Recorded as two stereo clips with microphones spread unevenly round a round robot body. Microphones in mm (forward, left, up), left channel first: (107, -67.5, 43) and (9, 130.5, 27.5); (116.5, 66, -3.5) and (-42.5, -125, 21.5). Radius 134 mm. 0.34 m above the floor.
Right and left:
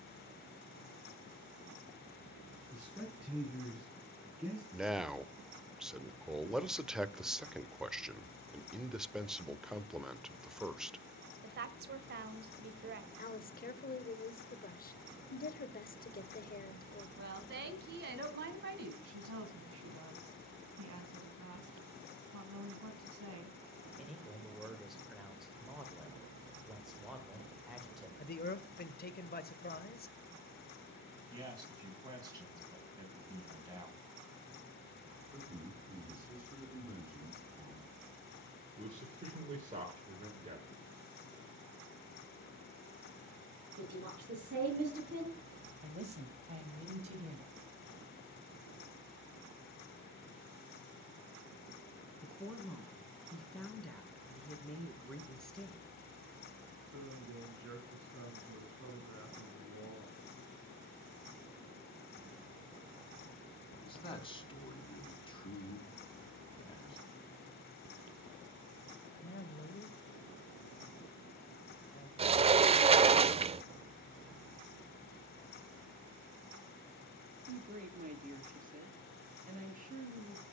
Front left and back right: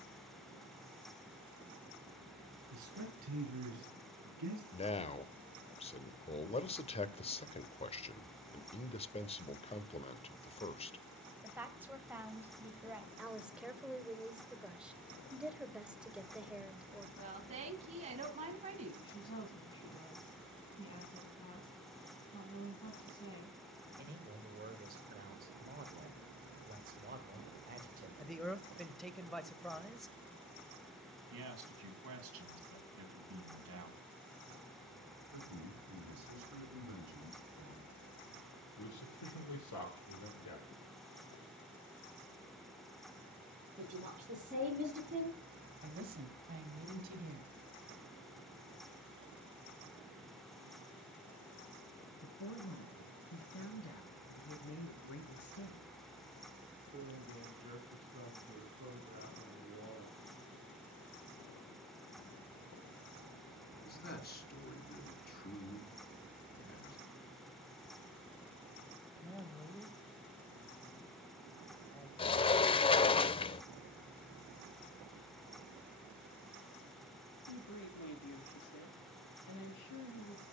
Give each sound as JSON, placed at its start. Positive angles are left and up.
{"t": 2.7, "sound": "a man speaking", "azimuth_deg": -160, "distance_m": 8.0}
{"t": 4.7, "sound": "a man speaking", "azimuth_deg": 40, "distance_m": 1.0}
{"t": 11.4, "sound": "a woman speaking", "azimuth_deg": 145, "distance_m": 1.4}
{"t": 13.2, "sound": "a woman speaking", "azimuth_deg": -40, "distance_m": 1.3}
{"t": 17.2, "sound": "a woman speaking", "azimuth_deg": 160, "distance_m": 2.5}
{"t": 19.0, "sound": "a woman speaking", "azimuth_deg": 120, "distance_m": 3.0}
{"t": 24.0, "sound": "a man speaking", "azimuth_deg": -160, "distance_m": 1.6}
{"t": 28.2, "sound": "a man speaking", "azimuth_deg": -35, "distance_m": 1.7}
{"t": 31.3, "sound": "a man speaking", "azimuth_deg": -170, "distance_m": 4.0}
{"t": 35.3, "sound": "a man speaking", "azimuth_deg": -165, "distance_m": 5.5}
{"t": 38.8, "sound": "a man speaking", "azimuth_deg": 50, "distance_m": 6.0}
{"t": 43.8, "sound": "a woman speaking", "azimuth_deg": 165, "distance_m": 8.0}
{"t": 45.8, "sound": "a woman speaking", "azimuth_deg": 175, "distance_m": 2.0}
{"t": 52.1, "sound": "a woman speaking", "azimuth_deg": 25, "distance_m": 4.0}
{"t": 56.9, "sound": "a man speaking", "azimuth_deg": 160, "distance_m": 4.5}
{"t": 63.8, "sound": "a man speaking", "azimuth_deg": 5, "distance_m": 4.0}
{"t": 69.2, "sound": "a woman speaking", "azimuth_deg": -30, "distance_m": 1.8}
{"t": 72.2, "sound": "a sliding door", "azimuth_deg": 90, "distance_m": 0.5}
{"t": 77.5, "sound": "a woman speaking", "azimuth_deg": 65, "distance_m": 5.5}